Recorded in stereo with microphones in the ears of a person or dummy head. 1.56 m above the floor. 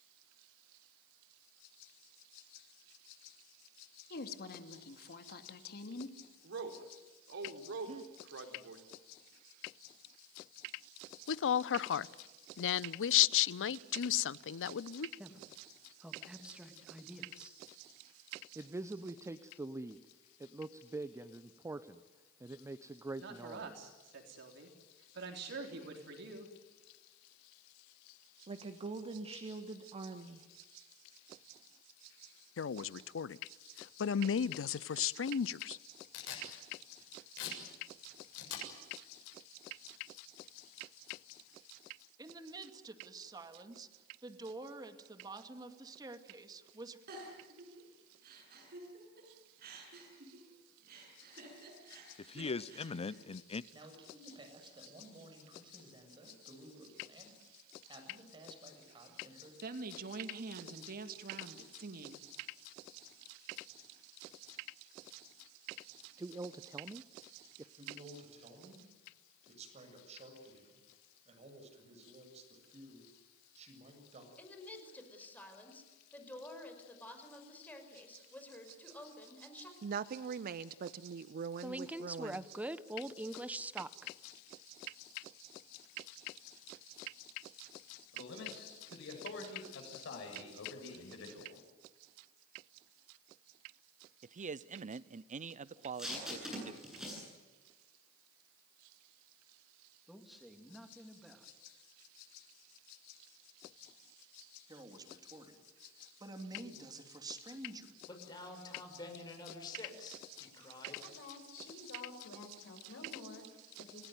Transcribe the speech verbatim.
Here's what I'm looking for, thought D'Artagnan. Rope. Oh, rope, cried the boy. With all her heart, Nan wished she might do something that would rid them of abstract ideas. It visibly takes the lead. It looks big and important, and it makes a great noise. Not for us, said Sylvie, but I'm sure he would for you. Like a golden shielded army. Carol was retorting, but a maid does it for strangers. In the midst of this silence, the door at the bottom of the staircase was... If he is imminent in... in- now it came to pass that one morning Cruxenzenza, the ruler of the land, happened to pass by the cottage and heard... Then they joined hands and danced round it, singing. Too ill to tell me? If too ill to tell me? It sprang up sharply, and almost to his lips the fear she might die. In the midst of this silence, the door at the bottom of the staircase was heard to open and shut. Nothing remained but to meet ruin with ruin. The Lincolns were of good old English stock. The limit to the authority of society over the individual. If he is eminent in any of the qualities which we do. Don't say nothing about it. Carol was retorting, but a maid does it for strangers. Put down Tom Benyon another six, he cried.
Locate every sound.
4.1 s a woman speaking: 60° left (ahead or behind), 2.5 m
6.4 s a man speaking: 75° right (ahead or behind), 3.5 m
7.9 s breathing: 35° right (ahead or behind), 1.5 m
11.3 s a woman speaking: 75° left (ahead or behind), 0.7 m
15.2 s a man speaking: 5° right (ahead or behind), 2.5 m
18.6 s a man speaking: 15° right (ahead or behind), 0.7 m
23.2 s a man speaking: 70° right (ahead or behind), 4 m
28.5 s a woman speaking: 35° right (ahead or behind), 1.4 m
32.6 s a man speaking: 65° left (ahead or behind), 0.5 m
36.1 s tearing paper: 80° left, 7 m
42.2 s a woman speaking: 20° right (ahead or behind), 2 m
47.1 s a giggle: 60° right (ahead or behind), 7.5 m
52.2 s a man speaking: 35° left (ahead or behind), 0.7 m
53.7 s a man speaking: 30° right (ahead or behind), 7 m
59.6 s a woman speaking: 55° right (ahead or behind), 2.5 m
66.2 s a man speaking: 20° right (ahead or behind), 0.7 m
67.8 s a man speaking: 40° right (ahead or behind), 7.5 m
74.4 s a woman speaking: 10° left (ahead or behind), 5.5 m
79.8 s a woman speaking: 55° right (ahead or behind), 0.7 m
81.6 s a woman speaking: 10° right (ahead or behind), 1.0 m
88.1 s a man speaking: 75° left (ahead or behind), 7.5 m
94.2 s a man speaking: 40° right (ahead or behind), 0.6 m
95.7 s tape being pulled: 5° right (ahead or behind), 9.5 m
100.1 s a man speaking: centre (ahead or behind), 3 m
104.7 s a man speaking: 25° right (ahead or behind), 3.5 m
108.1 s a man speaking: 25° left (ahead or behind), 7 m
111.0 s a woman speaking: 85° left, 5.5 m